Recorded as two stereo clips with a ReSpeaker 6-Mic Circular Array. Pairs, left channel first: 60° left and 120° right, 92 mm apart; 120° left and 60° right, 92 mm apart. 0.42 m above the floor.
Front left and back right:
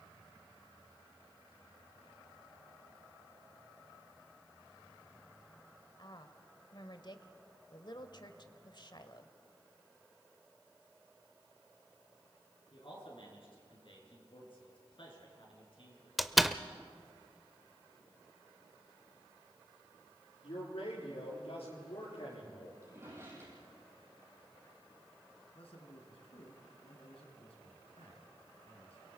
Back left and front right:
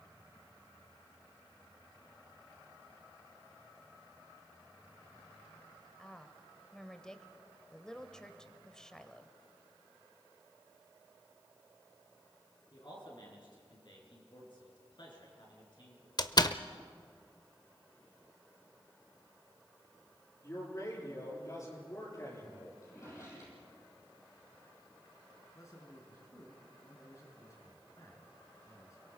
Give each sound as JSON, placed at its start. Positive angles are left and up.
{"t": 6.0, "sound": "a woman speaking", "azimuth_deg": 40, "distance_m": 1.4}
{"t": 12.7, "sound": "a man speaking", "azimuth_deg": 85, "distance_m": 6.0}
{"t": 16.2, "sound": "a door slam", "azimuth_deg": 150, "distance_m": 0.7}
{"t": 20.4, "sound": "a man speaking", "azimuth_deg": 70, "distance_m": 7.5}
{"t": 22.8, "sound": "a drawer", "azimuth_deg": 180, "distance_m": 7.5}
{"t": 25.5, "sound": "a man speaking", "azimuth_deg": 65, "distance_m": 4.5}